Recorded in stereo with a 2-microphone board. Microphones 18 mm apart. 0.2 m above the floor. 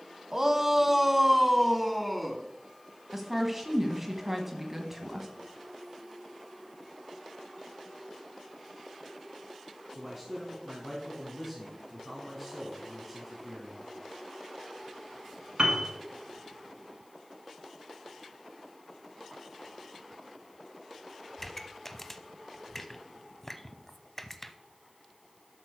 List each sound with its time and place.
0.3 s a shout: 20° right (ahead or behind), 1.0 m; by 2.4 s 10° left (ahead or behind), 1.7 m
3.1 s a woman speaking: 10° right (ahead or behind), 1.3 m
9.9 s a man speaking: 5° right (ahead or behind), 2 m
15.6 s a piano: 50° right (ahead or behind), 2 m
21.4 s a pop: 20° left (ahead or behind), 0.8 m